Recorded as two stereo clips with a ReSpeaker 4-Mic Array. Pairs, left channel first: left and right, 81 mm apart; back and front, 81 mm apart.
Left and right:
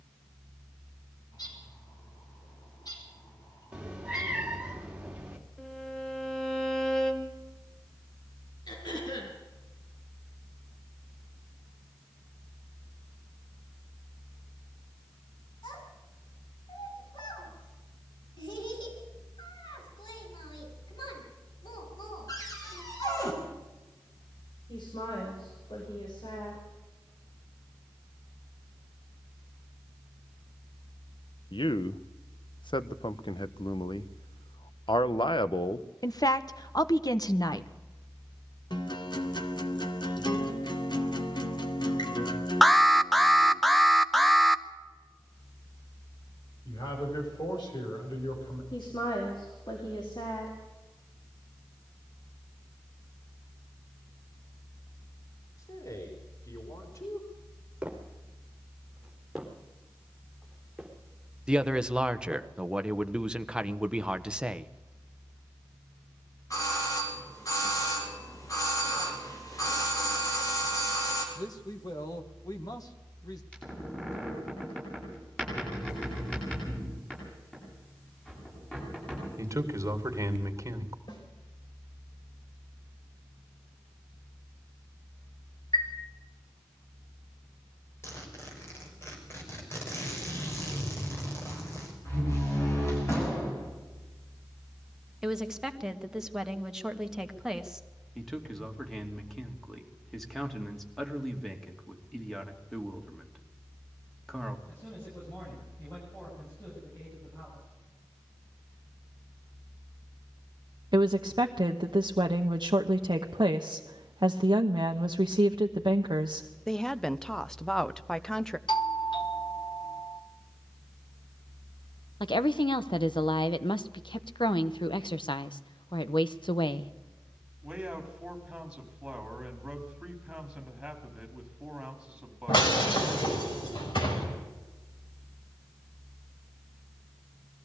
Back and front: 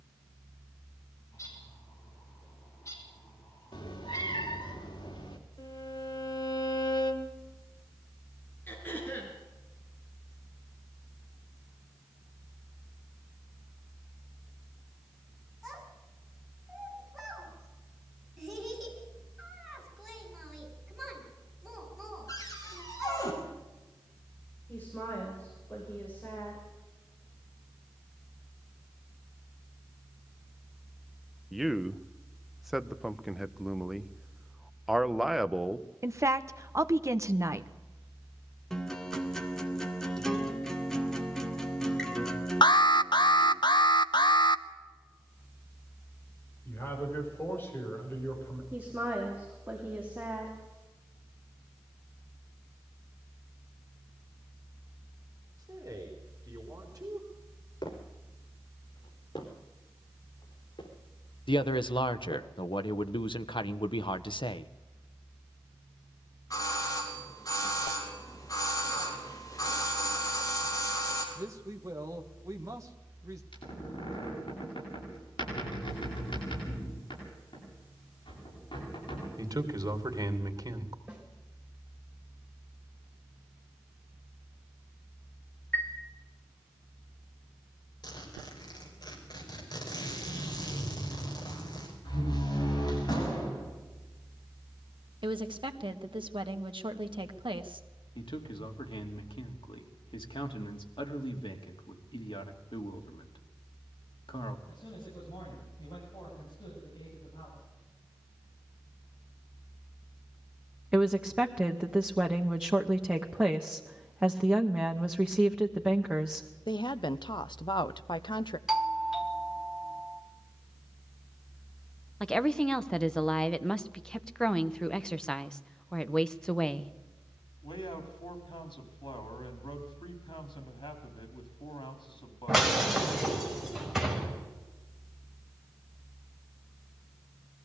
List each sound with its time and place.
1.3 s a bird: 125° left, 6 m
3.7 s a cat meowing: 170° right, 2.5 m
5.6 s a violin: 170° left, 1.9 m
8.7 s throat clearing: 110° left, 5.5 m
15.6 s a child speaking: 90° left, 8.5 m
22.3 s a cupboard door: 135° left, 5.5 m
24.7 s a woman speaking: 110° left, 5.5 m
31.5 s a man speaking: 85° left, 0.9 m
36.0 s a woman speaking: 55° left, 1.1 m
38.7 s a guitar: 95° left, 1.9 m
42.6 s an alarm: straight behind, 0.7 m
46.6 s a man speaking: 115° left, 7 m
48.7 s a woman speaking: 70° left, 3.5 m
55.6 s a man speaking: 55° left, 4 m
57.8 s footsteps: 165° right, 3 m; by 62.5 s 175° left, 5 m
61.5 s a man speaking: 170° right, 1.0 m
66.5 s a doorbell: 135° left, 4 m
71.3 s a man speaking: 50° left, 1.8 m
73.5 s a squeak: 165° left, 9.5 m
79.4 s a man speaking: 40° right, 2.5 m
81.1 s a snare drum: 75° left, 5.5 m
85.7 s a chime: 110° left, 2.5 m
88.0 s a zipper: 145° left, 5.5 m
92.0 s a door slam: 145° left, 7.5 m
95.2 s a woman speaking: 5° right, 1.7 m
98.2 s a man speaking: 175° left, 2.5 m
104.7 s a man speaking: 150° left, 8.5 m
110.9 s a woman speaking: 75° right, 1.0 m
116.7 s a woman speaking: 170° left, 0.8 m
118.7 s a doorbell: 85° left, 1.7 m
122.2 s a woman speaking: 100° left, 1.0 m
127.6 s a man speaking: 170° right, 4 m
132.5 s breaking glass: 85° left, 4.5 m